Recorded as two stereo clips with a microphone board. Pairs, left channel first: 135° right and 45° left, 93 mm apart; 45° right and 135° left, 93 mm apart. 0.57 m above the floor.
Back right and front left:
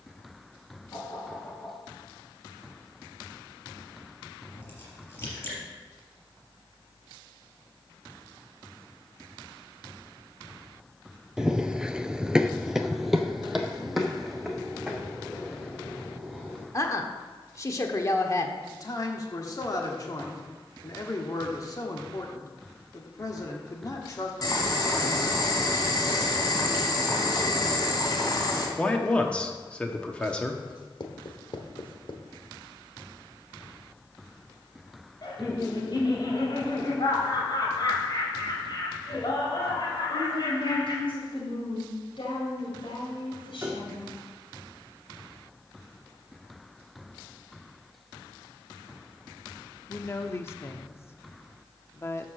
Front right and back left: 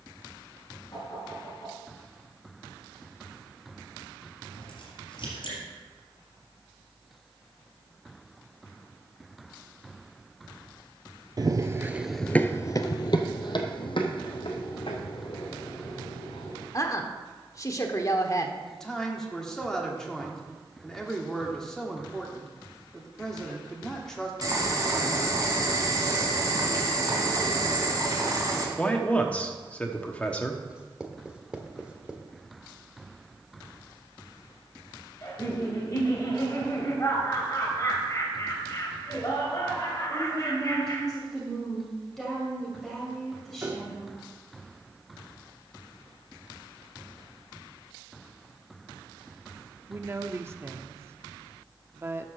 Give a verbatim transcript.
Uh-uh. She shook her yellow head. Times were so out of joint, and every word was so important, that the president could not trust them. Quiet once, said the professor. Down the valley of the shadow. We know these things, but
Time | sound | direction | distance
0.9 | knocking | 90° right | 5.5 m
4.4 | a crack | 70° right | 4 m
11.4 | running footsteps | 125° left | 0.7 m
16.7 | a woman speaking | 85° right | 1.2 m
18.7 | a man speaking | 125° right | 1.6 m
24.4 | boiling | straight behind | 2.5 m
28.8 | a man speaking | 85° right | 1.0 m
30.7 | writing | 145° right | 1.2 m
35.2 | laughter | 95° right | 3.5 m
40.1 | a woman speaking | 130° right | 2.5 m
43.6 | a piano | 95° left | 1.2 m
49.9 | a woman speaking | straight behind | 0.7 m